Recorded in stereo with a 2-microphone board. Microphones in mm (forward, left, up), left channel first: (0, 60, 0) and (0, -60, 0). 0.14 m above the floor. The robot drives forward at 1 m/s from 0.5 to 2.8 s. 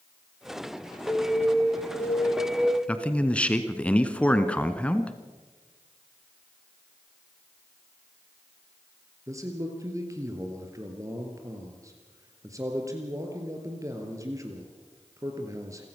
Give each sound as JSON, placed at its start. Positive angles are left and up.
{"t": 1.1, "sound": "an alarm", "side_deg": 20, "distance_m": 2.5}
{"t": 2.9, "sound": "a man speaking", "side_deg": 10, "distance_m": 1.4}
{"t": 9.3, "sound": "a man speaking", "side_deg": -25, "distance_m": 3.5}